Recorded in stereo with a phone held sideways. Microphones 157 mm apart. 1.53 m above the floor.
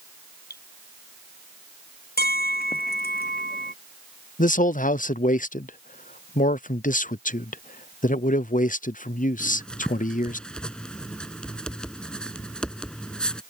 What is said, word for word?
This old house had wasted, more from desuetude than it would have wasted from use twenty years ago.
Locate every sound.
0.5 s dripping: 75° left (ahead or behind)
2.2 s a bell: 75° left (ahead or behind)
4.4 s a man speaking: 55° left (ahead or behind)
9.4 s writing: 5° left (ahead or behind)